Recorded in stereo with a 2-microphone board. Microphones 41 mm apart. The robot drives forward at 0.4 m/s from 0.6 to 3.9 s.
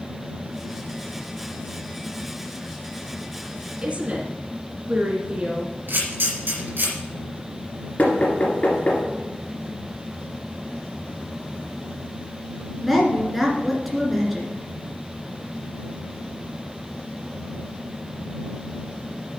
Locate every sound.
3.8 s a woman speaking: 35° right (ahead or behind), 1.9 m
5.9 s a camera shutter: 60° right (ahead or behind), 3.5 m
8.0 s knocking: 40° left (ahead or behind), 2.5 m
12.8 s a woman speaking: centre (ahead or behind), 2 m